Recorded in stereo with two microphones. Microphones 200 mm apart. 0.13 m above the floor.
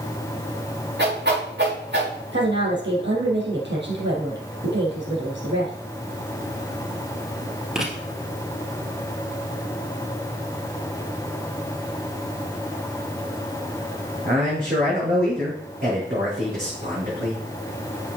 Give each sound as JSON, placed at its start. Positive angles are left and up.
{"t": 1.0, "sound": "a whoosh", "side_deg": -60, "distance_m": 5.5}
{"t": 2.3, "sound": "a woman speaking", "side_deg": -65, "distance_m": 3.5}
{"t": 7.8, "sound": "writing", "side_deg": 0, "distance_m": 3.5}
{"t": 14.2, "sound": "a man speaking", "side_deg": -45, "distance_m": 5.0}